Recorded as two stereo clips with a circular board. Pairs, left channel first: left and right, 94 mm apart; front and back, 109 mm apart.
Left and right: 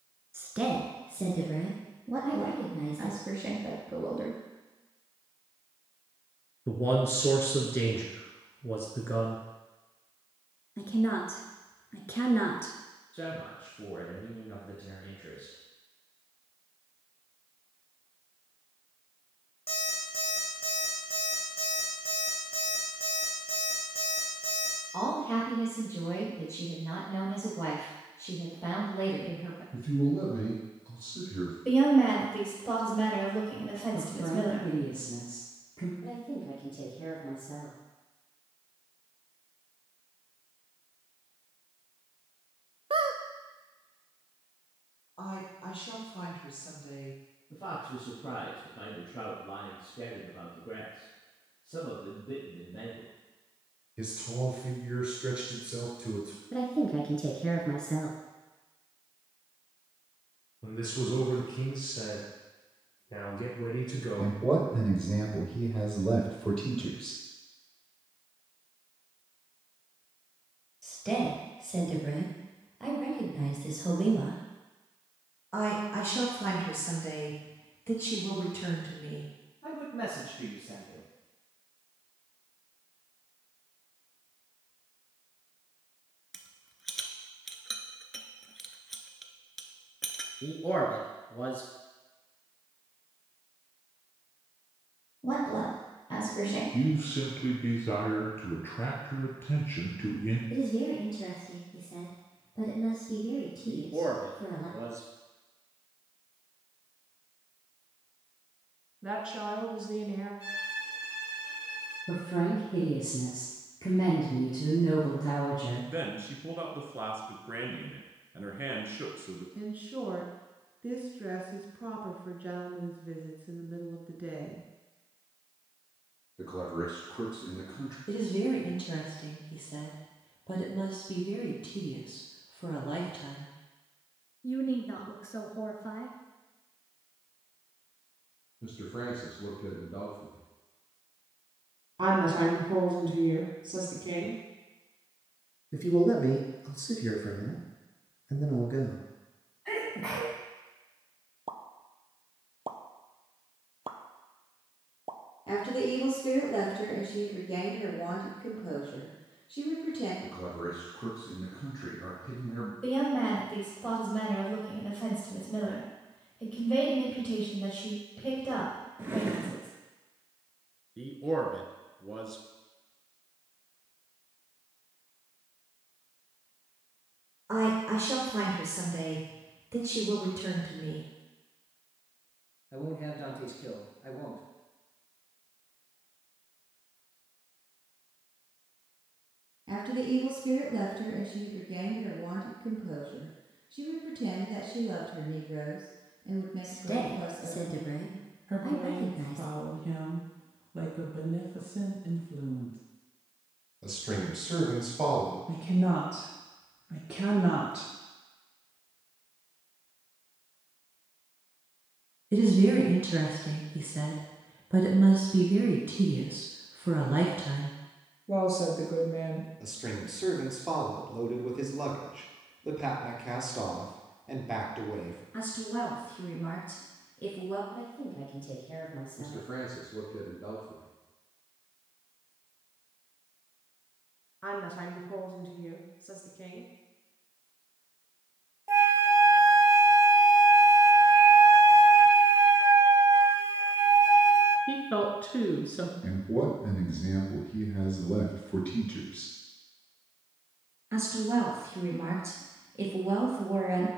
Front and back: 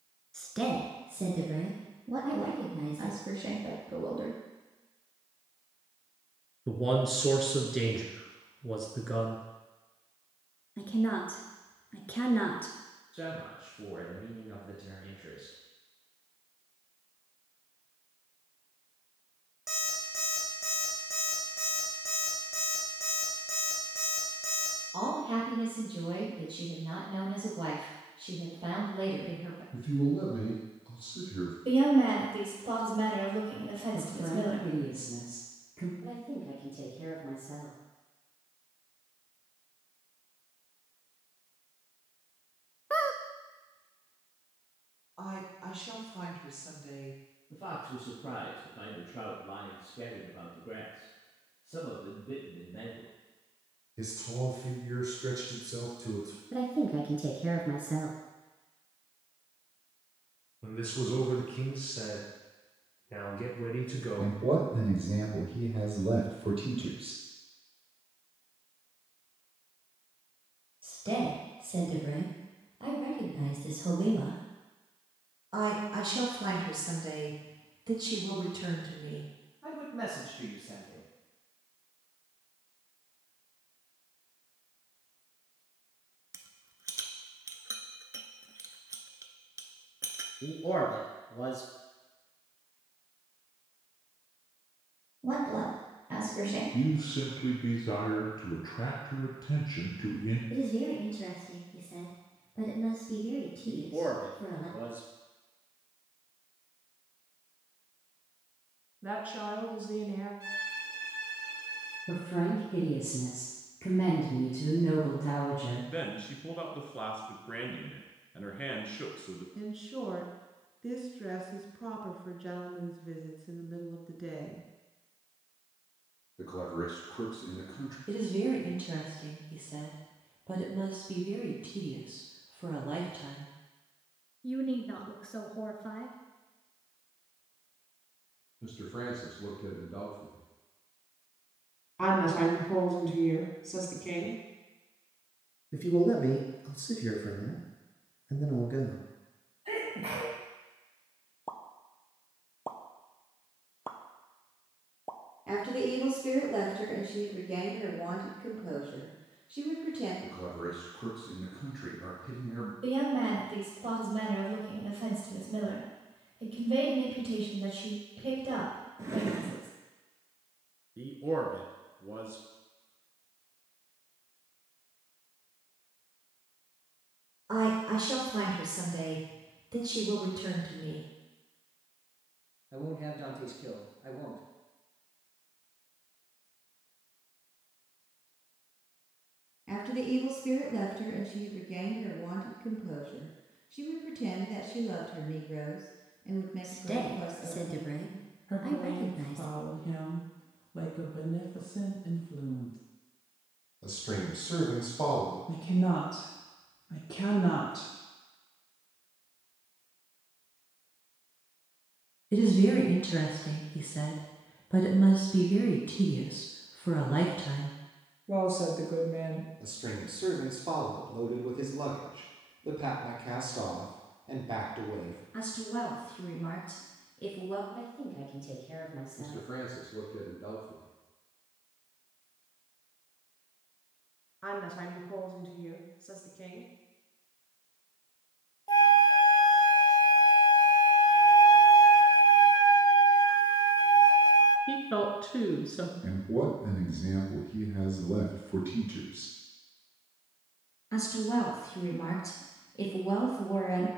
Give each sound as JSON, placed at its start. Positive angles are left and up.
{"t": 0.3, "sound": "a woman speaking", "azimuth_deg": -80, "distance_m": 1.2}
{"t": 2.1, "sound": "a woman speaking", "azimuth_deg": -160, "distance_m": 1.4}
{"t": 6.7, "sound": "a man speaking", "azimuth_deg": 90, "distance_m": 1.3}
{"t": 10.8, "sound": "a woman speaking", "azimuth_deg": 55, "distance_m": 1.2}
{"t": 13.1, "sound": "a man speaking", "azimuth_deg": 115, "distance_m": 1.7}
{"t": 19.7, "sound": "an alarm clock", "azimuth_deg": 95, "distance_m": 2.5}
{"t": 24.9, "sound": "a woman speaking", "azimuth_deg": 150, "distance_m": 2.5}
{"t": 29.7, "sound": "a man speaking", "azimuth_deg": 25, "distance_m": 3.5}
{"t": 31.6, "sound": "a woman speaking", "azimuth_deg": 165, "distance_m": 3.0}
{"t": 33.9, "sound": "a woman speaking", "azimuth_deg": 115, "distance_m": 2.5}
{"t": 36.0, "sound": "a woman speaking", "azimuth_deg": 110, "distance_m": 3.0}
{"t": 42.9, "sound": "a squeak", "azimuth_deg": -75, "distance_m": 0.7}
{"t": 45.2, "sound": "a woman speaking", "azimuth_deg": 95, "distance_m": 2.5}
{"t": 47.5, "sound": "a man speaking", "azimuth_deg": 60, "distance_m": 3.0}
{"t": 54.0, "sound": "a man speaking", "azimuth_deg": -160, "distance_m": 2.0}
{"t": 56.5, "sound": "a woman speaking", "azimuth_deg": 150, "distance_m": 1.1}
{"t": 60.6, "sound": "a man speaking", "azimuth_deg": 70, "distance_m": 2.5}
{"t": 64.2, "sound": "a man speaking", "azimuth_deg": 175, "distance_m": 2.5}
{"t": 70.8, "sound": "a woman speaking", "azimuth_deg": 175, "distance_m": 2.5}
{"t": 75.5, "sound": "a woman speaking", "azimuth_deg": 145, "distance_m": 2.5}
{"t": 79.6, "sound": "a man speaking", "azimuth_deg": 90, "distance_m": 3.5}
{"t": 86.3, "sound": "a rattle", "azimuth_deg": 180, "distance_m": 0.6}
{"t": 90.4, "sound": "a man speaking", "azimuth_deg": 30, "distance_m": 1.4}
{"t": 95.2, "sound": "a woman speaking", "azimuth_deg": 115, "distance_m": 3.5}
{"t": 96.7, "sound": "a man speaking", "azimuth_deg": 35, "distance_m": 1.6}
{"t": 100.5, "sound": "a woman speaking", "azimuth_deg": 75, "distance_m": 2.0}
{"t": 103.7, "sound": "a man speaking", "azimuth_deg": -120, "distance_m": 1.3}
{"t": 109.0, "sound": "a woman speaking", "azimuth_deg": -140, "distance_m": 1.1}
{"t": 110.4, "sound": "a violin", "azimuth_deg": 130, "distance_m": 3.0}
{"t": 112.1, "sound": "a woman speaking", "azimuth_deg": 60, "distance_m": 2.5}
{"t": 115.9, "sound": "a man speaking", "azimuth_deg": -65, "distance_m": 1.1}
{"t": 119.5, "sound": "a woman speaking", "azimuth_deg": -105, "distance_m": 1.1}
{"t": 126.4, "sound": "a man speaking", "azimuth_deg": 40, "distance_m": 3.0}
{"t": 128.1, "sound": "a woman speaking", "azimuth_deg": 110, "distance_m": 2.5}
{"t": 134.4, "sound": "a woman speaking", "azimuth_deg": 75, "distance_m": 1.2}
{"t": 138.6, "sound": "a man speaking", "azimuth_deg": 85, "distance_m": 3.0}
{"t": 142.0, "sound": "a woman speaking", "azimuth_deg": -80, "distance_m": 2.5}
{"t": 145.7, "sound": "a man speaking", "azimuth_deg": 50, "distance_m": 1.4}
{"t": 149.7, "sound": "a sneeze", "azimuth_deg": 170, "distance_m": 3.0}
{"t": 151.5, "sound": "a pop", "azimuth_deg": -65, "distance_m": 0.7}
{"t": 155.5, "sound": "a woman speaking", "azimuth_deg": 105, "distance_m": 2.5}
{"t": 160.2, "sound": "a man speaking", "azimuth_deg": 90, "distance_m": 2.0}
{"t": 162.8, "sound": "a woman speaking", "azimuth_deg": 165, "distance_m": 3.0}
{"t": 169.0, "sound": "a drawer", "azimuth_deg": -140, "distance_m": 1.0}
{"t": 171.0, "sound": "a man speaking", "azimuth_deg": 170, "distance_m": 1.1}
{"t": 177.5, "sound": "a woman speaking", "azimuth_deg": -145, "distance_m": 1.6}
{"t": 182.7, "sound": "a man speaking", "azimuth_deg": 140, "distance_m": 1.7}
{"t": 189.7, "sound": "a woman speaking", "azimuth_deg": -90, "distance_m": 2.0}
{"t": 196.6, "sound": "a woman speaking", "azimuth_deg": 85, "distance_m": 1.3}
{"t": 198.5, "sound": "a woman speaking", "azimuth_deg": -30, "distance_m": 2.5}
{"t": 203.8, "sound": "a man speaking", "azimuth_deg": -5, "distance_m": 2.5}
{"t": 205.5, "sound": "a woman speaking", "azimuth_deg": -10, "distance_m": 1.5}
{"t": 212.3, "sound": "a woman speaking", "azimuth_deg": -50, "distance_m": 1.5}
{"t": 218.3, "sound": "a woman speaking", "azimuth_deg": 125, "distance_m": 1.8}
{"t": 219.6, "sound": "a man speaking", "azimuth_deg": -175, "distance_m": 1.7}
{"t": 225.3, "sound": "a woman speaking", "azimuth_deg": 50, "distance_m": 1.5}
{"t": 227.7, "sound": "a woman speaking", "azimuth_deg": 100, "distance_m": 3.0}
{"t": 229.2, "sound": "a man speaking", "azimuth_deg": 45, "distance_m": 3.0}
{"t": 234.4, "sound": "a woman speaking", "azimuth_deg": 60, "distance_m": 1.4}
{"t": 238.7, "sound": "a flute", "azimuth_deg": -35, "distance_m": 0.5}
{"t": 244.7, "sound": "a woman speaking", "azimuth_deg": 55, "distance_m": 1.1}
{"t": 246.0, "sound": "a man speaking", "azimuth_deg": 145, "distance_m": 1.8}
{"t": 250.9, "sound": "a woman speaking", "azimuth_deg": -40, "distance_m": 1.7}